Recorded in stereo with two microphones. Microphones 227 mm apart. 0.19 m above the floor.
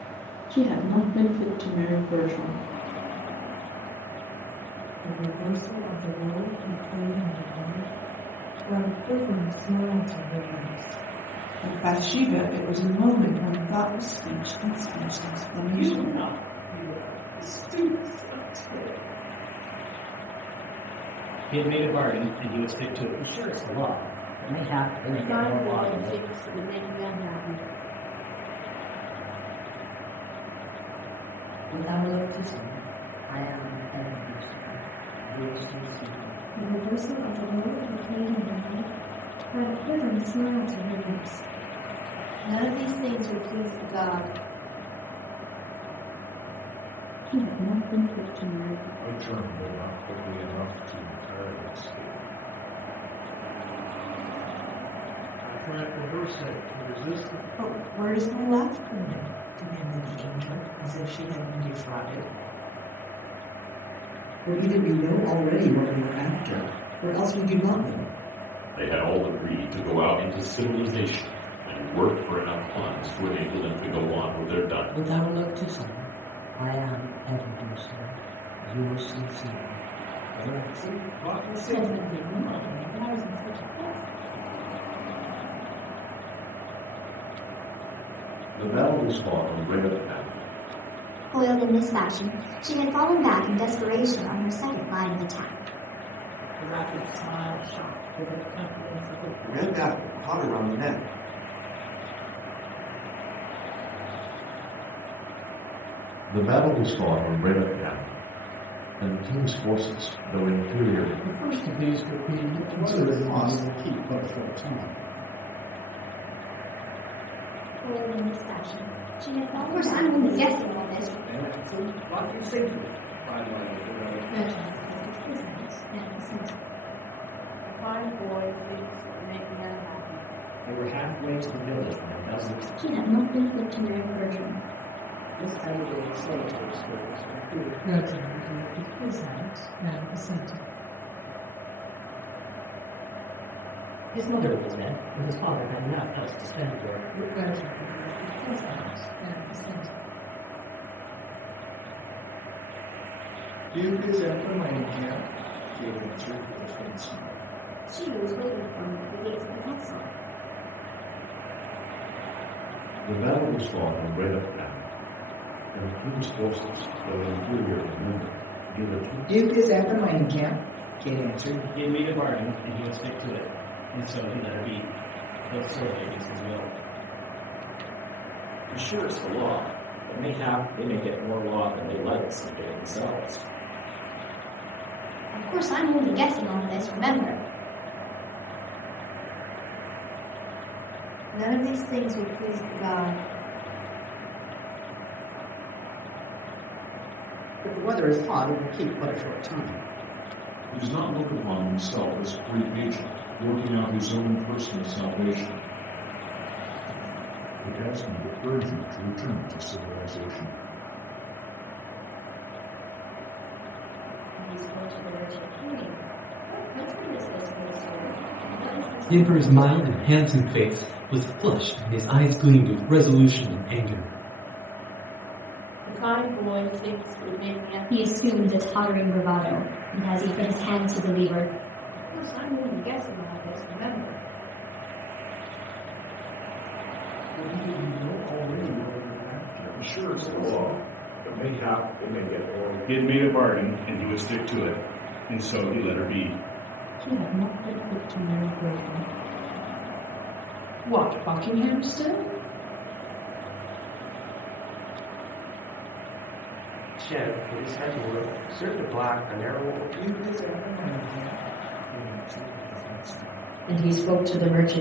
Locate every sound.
0.5 s a woman speaking: 30° left (ahead or behind), 2.5 m
5.0 s a woman speaking: 15° left (ahead or behind), 1.4 m
11.6 s a woman speaking: 25° left (ahead or behind), 1.9 m
15.7 s a woman speaking: 35° left (ahead or behind), 1.8 m
21.5 s a man speaking: 35° left (ahead or behind), 1.5 m
23.2 s a man speaking: 10° left (ahead or behind), 1.3 m
25.1 s a woman speaking: 30° left (ahead or behind), 2.5 m
31.7 s a man speaking: 10° right (ahead or behind), 1.8 m
36.6 s a woman speaking: 25° left (ahead or behind), 3 m
42.4 s a woman speaking: 25° left (ahead or behind), 1.1 m
47.3 s a woman speaking: 30° left (ahead or behind), 3 m
49.0 s a man speaking: 55° left (ahead or behind), 3 m
55.4 s a man speaking: 20° left (ahead or behind), 1.8 m
57.6 s a woman speaking: centre (ahead or behind), 1.4 m
64.5 s a man speaking: 45° left (ahead or behind), 1.6 m
68.8 s a man speaking: 25° left (ahead or behind), 1.8 m
74.9 s a man speaking: 30° right (ahead or behind), 1.1 m
80.3 s a man speaking: 30° left (ahead or behind), 1.6 m
81.7 s a woman speaking: 25° right (ahead or behind), 1.4 m
88.5 s a man speaking: 50° left (ahead or behind), 2.5 m
91.3 s a woman speaking: 15° right (ahead or behind), 1.4 m
96.6 s a woman speaking: 20° left (ahead or behind), 1.4 m
99.4 s a man speaking: 15° right (ahead or behind), 1.4 m
106.3 s a man speaking: 20° right (ahead or behind), 1.0 m
111.2 s a man speaking: 20° right (ahead or behind), 1.1 m
112.6 s a man speaking: 35° left (ahead or behind), 1.5 m
117.8 s a woman speaking: 45° left (ahead or behind), 2.5 m
119.5 s a woman speaking: 40° left (ahead or behind), 1.3 m
121.3 s a man speaking: 45° left (ahead or behind), 3 m
124.3 s a woman speaking: 50° left (ahead or behind), 2.5 m
127.7 s a woman speaking: 10° left (ahead or behind), 1.3 m
130.7 s a man speaking: 40° left (ahead or behind), 2 m
132.8 s a woman speaking: 45° left (ahead or behind), 2.0 m
135.4 s a man speaking: 5° left (ahead or behind), 1.1 m
137.8 s a woman speaking: 15° right (ahead or behind), 1.3 m
144.1 s a woman speaking: 30° right (ahead or behind), 1.7 m
147.3 s a woman speaking: 45° left (ahead or behind), 1.9 m
153.7 s a man speaking: 65° left (ahead or behind), 2.5 m
157.9 s a woman speaking: centre (ahead or behind), 1.4 m
163.0 s a man speaking: 40° left (ahead or behind), 1.8 m
169.3 s a man speaking: 55° left (ahead or behind), 2.5 m
171.8 s a man speaking: 35° left (ahead or behind), 1.2 m
178.7 s a man speaking: 30° left (ahead or behind), 2.0 m
185.3 s a woman speaking: centre (ahead or behind), 1.2 m
191.3 s a woman speaking: 15° left (ahead or behind), 1.2 m
197.6 s a man speaking: centre (ahead or behind), 1.5 m
200.7 s a man speaking: 50° left (ahead or behind), 2.5 m
207.6 s a man speaking: 15° left (ahead or behind), 2 m
214.3 s a woman speaking: 40° left (ahead or behind), 2.0 m
219.1 s a man speaking: 20° right (ahead or behind), 1.5 m
225.9 s a woman speaking: 25° left (ahead or behind), 1.6 m
227.9 s a woman speaking: 5° left (ahead or behind), 1.4 m
231.9 s a woman speaking: 35° left (ahead or behind), 2 m
237.4 s a man speaking: 45° left (ahead or behind), 2 m
239.7 s a man speaking: 40° left (ahead or behind), 3 m
242.9 s a man speaking: 30° left (ahead or behind), 1.3 m
247.0 s a woman speaking: 20° right (ahead or behind), 1.1 m
250.8 s a woman speaking: 20° left (ahead or behind), 1.3 m
257.0 s a man speaking: 5° left (ahead or behind), 1.0 m
259.9 s a man speaking: 50° left (ahead or behind), 1.8 m
263.7 s a woman speaking: 45° left (ahead or behind), 2 m